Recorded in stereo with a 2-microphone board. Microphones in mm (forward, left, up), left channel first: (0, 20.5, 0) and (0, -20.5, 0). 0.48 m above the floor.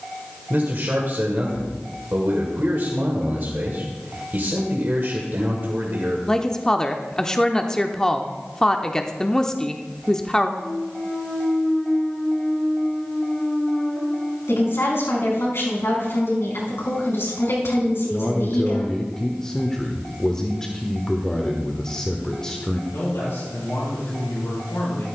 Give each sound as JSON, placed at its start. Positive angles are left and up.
{"t": 0.5, "sound": "a man speaking", "side_deg": -55, "distance_m": 2.0}
{"t": 6.3, "sound": "a woman speaking", "side_deg": 15, "distance_m": 0.7}
{"t": 10.6, "sound": "a clunk", "side_deg": 10, "distance_m": 1.3}
{"t": 14.5, "sound": "a woman speaking", "side_deg": 75, "distance_m": 5.0}
{"t": 18.1, "sound": "a man speaking", "side_deg": 15, "distance_m": 1.3}
{"t": 22.9, "sound": "a man speaking", "side_deg": 75, "distance_m": 6.5}